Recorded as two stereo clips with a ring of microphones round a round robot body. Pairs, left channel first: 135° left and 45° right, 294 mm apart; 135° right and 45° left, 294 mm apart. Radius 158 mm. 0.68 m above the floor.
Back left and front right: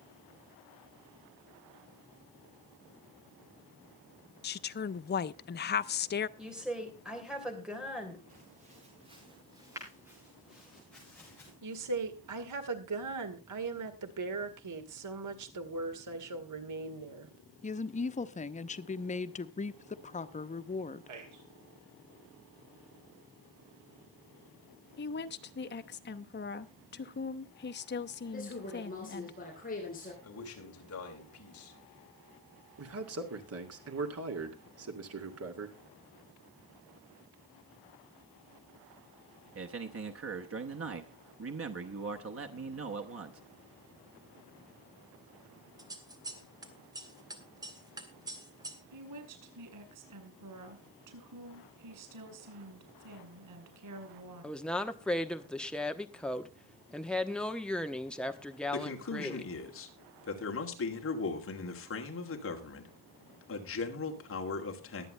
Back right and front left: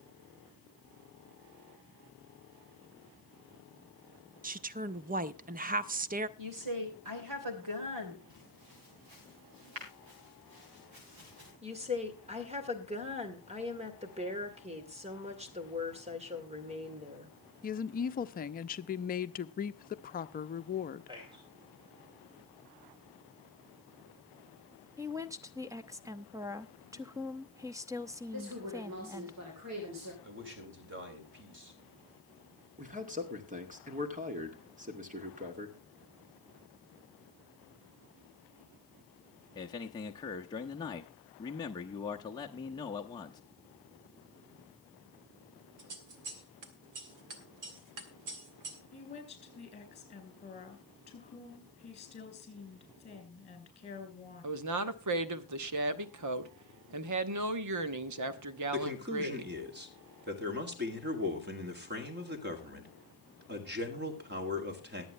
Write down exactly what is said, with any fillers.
She turned white and half stared. You say, I have a gun. You say, I have a gun. I am at the barricades. So much the worse. I shall remain there. He is an evil thing and should be made to reap the proper reward. He went to the ex-emperor, to whom he still seemed thin and... But a craven, sir. I wish him to die in peace. We've had supper, thanks, and we're tired, said Mister Hoopdriver. If anything occurs during the night, remember you are to let me know at once. He went to the ex-emperor, to whom he still seemed thin and careworn. I was not afraid of the shabby coat, and had no yearnings after gallant. The conclusion is that there must be interwoven in the frame of the government a general power of tax.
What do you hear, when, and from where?
4.4 s a woman speaking: 95° left, 0.6 m
6.4 s a woman speaking: 40° left, 3.5 m
8.3 s footsteps: 15° left, 5 m; by 11.5 s 55° left, 6.5 m
11.6 s a woman speaking: 25° right, 2 m
17.6 s a woman speaking: 175° right, 0.7 m
21.1 s a man speaking: 30° right, 2.5 m
25.0 s a woman speaking: 120° left, 0.9 m
28.3 s a woman speaking: 75° left, 3.5 m
30.2 s a man speaking: 95° left, 3.5 m
32.8 s a man speaking: 15° right, 2 m
39.5 s a man speaking: 65° right, 1.0 m
45.8 s scissors: 30° left, 1.8 m
48.9 s a woman speaking: 65° right, 5 m
54.4 s a woman speaking: 50° left, 1.0 m
58.7 s a man speaking: 95° left, 2.5 m